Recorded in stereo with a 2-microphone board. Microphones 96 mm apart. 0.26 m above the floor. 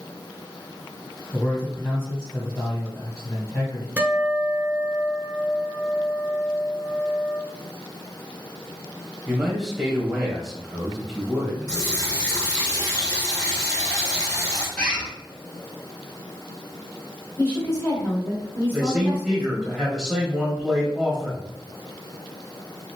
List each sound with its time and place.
1.3 s a man speaking: 35° left (ahead or behind), 1.8 m
4.0 s a guitar: 15° right (ahead or behind), 0.6 m
9.3 s a man speaking: centre (ahead or behind), 1.1 m
11.7 s a running tap: 35° left (ahead or behind), 1.3 m
14.8 s a bird: 20° left (ahead or behind), 1.2 m
17.4 s a woman speaking: 25° left (ahead or behind), 1.8 m
18.7 s a man speaking: 5° right (ahead or behind), 1.4 m